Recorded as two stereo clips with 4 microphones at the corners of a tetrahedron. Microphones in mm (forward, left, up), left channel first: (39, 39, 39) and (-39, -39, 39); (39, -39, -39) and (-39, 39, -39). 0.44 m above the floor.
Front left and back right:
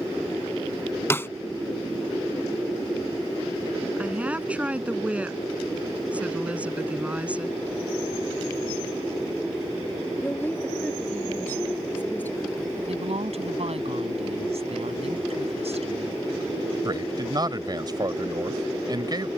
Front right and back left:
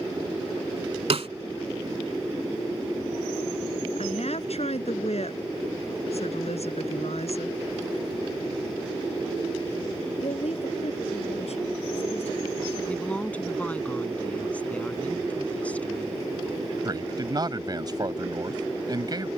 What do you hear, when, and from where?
1.1 s a snare drum: 110° left
4.0 s a woman speaking: 55° right
10.2 s a woman speaking: 25° right
12.9 s a woman speaking: 120° right
16.9 s a man speaking: straight behind